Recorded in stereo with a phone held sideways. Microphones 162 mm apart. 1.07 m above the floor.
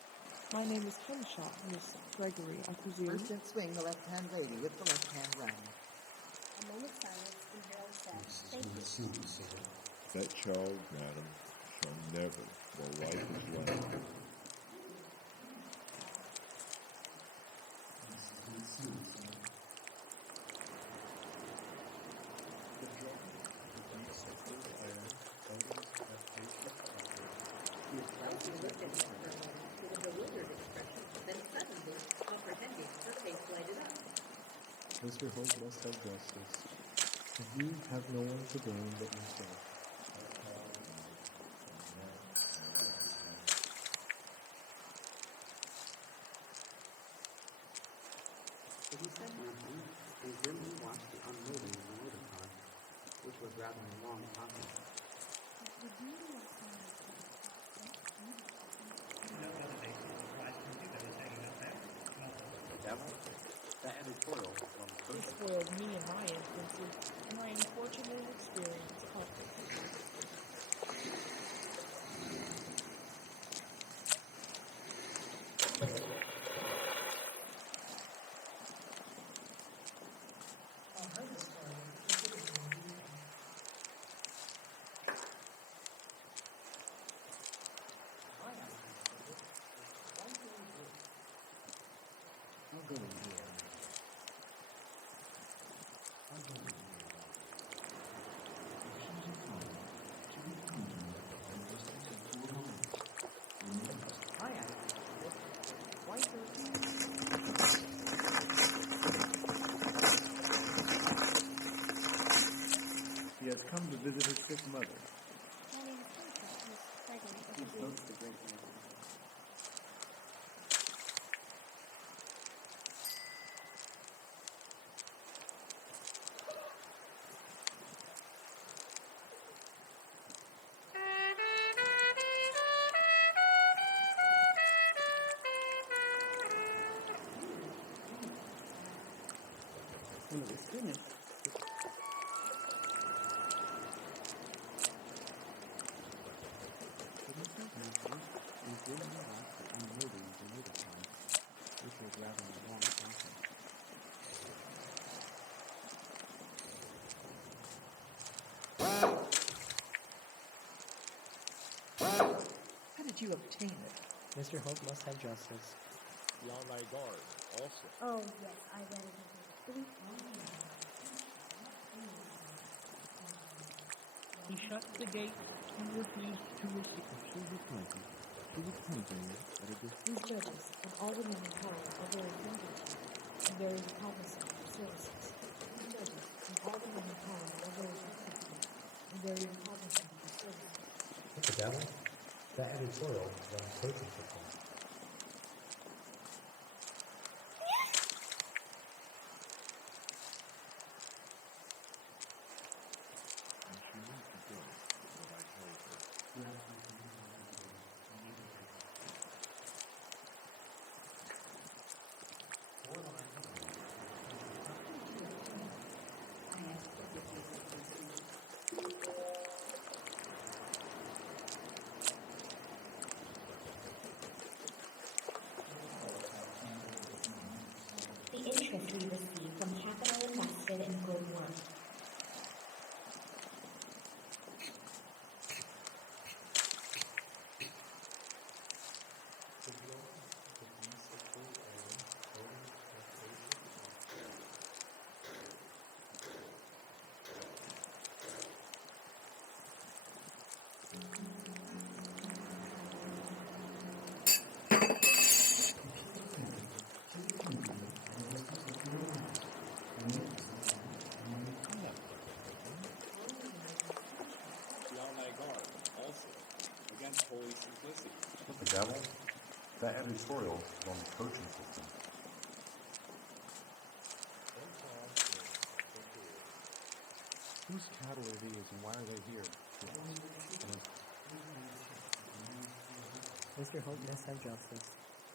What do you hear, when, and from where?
0.5 s a woman speaking: 40° left (ahead or behind), 0.5 m
3.1 s a woman speaking: 20° right (ahead or behind), 1.5 m
6.6 s a woman speaking: 35° right (ahead or behind), 1.9 m
8.1 s a man speaking: 85° right, 3.5 m
10.1 s a man speaking: 55° left (ahead or behind), 0.7 m
13.0 s a rattle: 75° right (ahead or behind), 4 m
14.6 s a woman speaking: 20° right (ahead or behind), 9.5 m
18.0 s a man speaking: 50° right (ahead or behind), 8 m
22.8 s a man speaking: 70° right (ahead or behind), 2.5 m
28.2 s a woman speaking: 80° right, 2.5 m
35.0 s a man speaking: 25° right (ahead or behind), 1.3 m
40.1 s a man speaking: 80° right, 6.5 m
42.4 s a doorbell: 15° left (ahead or behind), 1.0 m
48.9 s a man speaking: 5° left (ahead or behind), 3.5 m
55.6 s a woman speaking: 20° left (ahead or behind), 2 m
59.2 s a man speaking: 85° right, 6.5 m
62.6 s a man speaking: 10° left (ahead or behind), 2 m
65.1 s a woman speaking: 45° right (ahead or behind), 0.7 m
69.3 s breathing: 85° right, 9.5 m
75.6 s a splash: 10° left (ahead or behind), 2.5 m
80.9 s a woman speaking: 15° right (ahead or behind), 6 m
85.0 s a clap: 55° right (ahead or behind), 4.5 m
88.3 s a man speaking: 25° right (ahead or behind), 3.5 m
92.7 s a man speaking: 65° right (ahead or behind), 1.6 m
96.3 s a man speaking: 45° right (ahead or behind), 5 m
98.8 s a man speaking: 35° right (ahead or behind), 6.5 m
104.3 s a man speaking: 10° left (ahead or behind), 1.9 m
106.6 s tearing paper: 20° right (ahead or behind), 1.0 m
113.4 s a man speaking: 15° left (ahead or behind), 1.2 m
115.7 s a woman speaking: 45° right (ahead or behind), 0.9 m
117.6 s a man speaking: 15° left (ahead or behind), 1.8 m
123.0 s a bicycle bell: 20° right (ahead or behind), 5 m
126.2 s laughter: 35° right (ahead or behind), 5 m
130.9 s a trumpet: 70° left (ahead or behind), 1.2 m
137.3 s a woman speaking: 50° right (ahead or behind), 4.5 m
140.3 s a woman speaking: 15° right (ahead or behind), 1.0 m
141.6 s a flute: 75° right (ahead or behind), 3 m
147.3 s a man speaking: 55° right (ahead or behind), 1.2 m
154.2 s an explosion: 75° right (ahead or behind), 1.8 m
158.8 s a drill: centre (ahead or behind), 3.5 m
163.0 s a woman speaking: 65° right (ahead or behind), 1.1 m
164.3 s a man speaking: 5° left (ahead or behind), 0.9 m
166.4 s a man speaking: 30° left (ahead or behind), 0.5 m
168.0 s a woman speaking: 10° left (ahead or behind), 1.4 m
170.0 s a woman speaking: 40° right (ahead or behind), 8.5 m
174.5 s a man speaking: 10° left (ahead or behind), 0.8 m
177.1 s a man speaking: 10° left (ahead or behind), 0.6 m
180.1 s a woman speaking: 40° left (ahead or behind), 1.3 m
185.7 s a woman speaking: 25° right (ahead or behind), 4.5 m
191.4 s a man speaking: 20° left (ahead or behind), 4.5 m
197.6 s a gasp: 40° right (ahead or behind), 0.9 m
203.7 s a man speaking: 10° right (ahead or behind), 1.2 m
206.3 s a man speaking: 70° right (ahead or behind), 9.5 m
211.3 s a clap: 80° right, 3.5 m
212.8 s a man speaking: 5° right (ahead or behind), 6 m
214.9 s a woman speaking: 45° right (ahead or behind), 9 m
218.7 s a ringtone: 25° left (ahead or behind), 4.5 m
225.7 s a man speaking: 40° right (ahead or behind), 7.5 m
228.3 s a woman speaking: 45° right (ahead or behind), 5.5 m
234.6 s tape being pulled: 70° right (ahead or behind), 2 m
239.7 s a man speaking: 50° right (ahead or behind), 4.5 m
244.1 s a gunshot: 5° right (ahead or behind), 4.5 m
250.9 s a guitar: 75° right (ahead or behind), 7 m
254.3 s a clunk: 60° left (ahead or behind), 0.6 m
255.8 s a man speaking: 70° right (ahead or behind), 9 m
261.7 s a man speaking: 60° right (ahead or behind), 1.1 m
263.1 s a woman speaking: 45° right (ahead or behind), 3.5 m
264.9 s a man speaking: 45° left (ahead or behind), 1.0 m
268.5 s a man speaking: 20° left (ahead or behind), 2 m
274.6 s a man speaking: 45° right (ahead or behind), 4 m
277.7 s a man speaking: 30° right (ahead or behind), 1.1 m
279.8 s a man speaking: 85° right, 7.5 m
283.6 s a man speaking: 15° left (ahead or behind), 1.0 m